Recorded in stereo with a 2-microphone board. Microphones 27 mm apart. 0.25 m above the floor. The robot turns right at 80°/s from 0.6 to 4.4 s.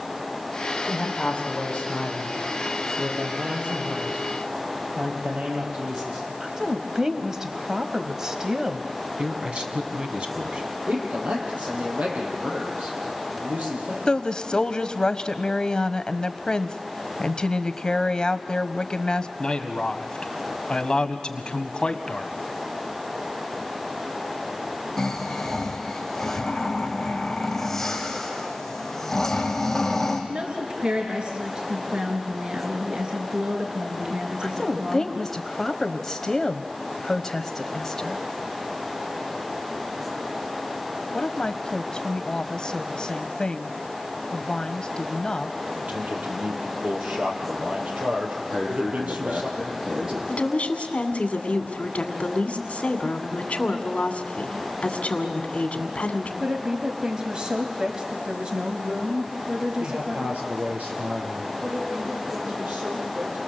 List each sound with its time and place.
0.9 s a man speaking: 5° left, 10 m; by 6.3 s 75° right, 10 m
6.4 s a woman speaking: 20° right (ahead or behind), 1.2 m
9.2 s a man speaking: 40° right (ahead or behind), 2.5 m
10.9 s a man speaking: 70° right (ahead or behind), 9 m
14.1 s a woman speaking: 30° left (ahead or behind), 1.1 m
19.4 s a man speaking: 30° left (ahead or behind), 1.6 m
25.0 s snoring: 10° left (ahead or behind), 3 m
30.3 s a woman speaking: 35° right (ahead or behind), 3.5 m
34.4 s a woman speaking: 15° left (ahead or behind), 1.0 m
41.1 s a woman speaking: 35° left (ahead or behind), 1.2 m
45.6 s a man speaking: 65° right (ahead or behind), 6 m
48.5 s a man speaking: 30° right (ahead or behind), 9 m
50.3 s a woman speaking: 55° left (ahead or behind), 2.5 m
56.4 s a woman speaking: 35° right (ahead or behind), 1.8 m
59.8 s a man speaking: 75° right (ahead or behind), 4.5 m
61.6 s a woman speaking: 75° right (ahead or behind), 8 m